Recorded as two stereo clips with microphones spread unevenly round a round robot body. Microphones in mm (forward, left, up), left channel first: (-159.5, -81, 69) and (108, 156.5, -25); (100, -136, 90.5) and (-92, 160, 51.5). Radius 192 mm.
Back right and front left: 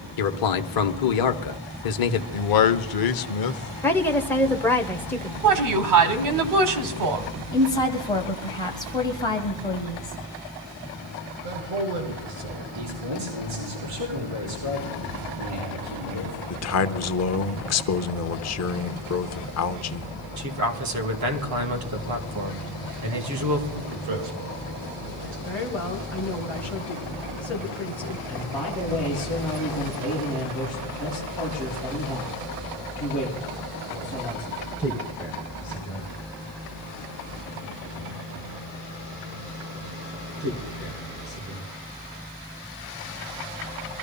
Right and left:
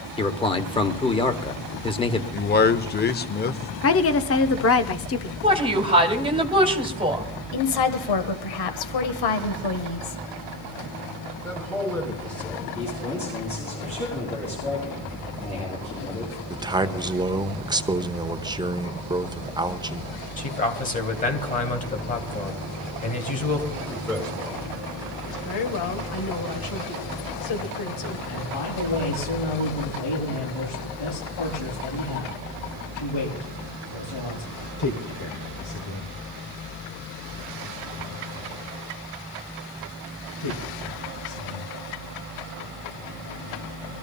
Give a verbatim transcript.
He replied, from Huliarka, his native... And why is Jay Smith? Try to get a sight of the bride by stooping. What are you hiding in the bushes for? Inside the fort were perhaps forty-five employees. The whole of these coincidences were certainly very striking. The tide was low, exposing the luxuriant growth of algae. The chief officer would then climb onto the platform, and his usual... Very well, I know what I shall do, said the prince. And by the way, Sir Nali will lay in ambush the best archers that we have. You wait. So that's take it there, said he. Take it there.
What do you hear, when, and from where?
0.2 s a man speaking: 135° right, 1.3 m
2.3 s a man speaking: 115° right, 1.1 m
3.8 s a woman speaking: 35° right, 1.1 m
5.4 s a woman speaking: 50° left, 2 m
7.5 s a woman speaking: 50° right, 1.7 m
11.4 s a man speaking: 30° left, 5 m
12.8 s a man speaking: 15° left, 9 m
16.5 s a man speaking: 175° right, 0.9 m
20.4 s a man speaking: 15° left, 2.5 m
23.7 s a man speaking: 30° left, 5 m
25.5 s a woman speaking: 45° right, 2 m
28.3 s a man speaking: 45° right, 8.5 m
34.8 s a man speaking: 30° right, 2.5 m
40.4 s a man speaking: 45° right, 4.5 m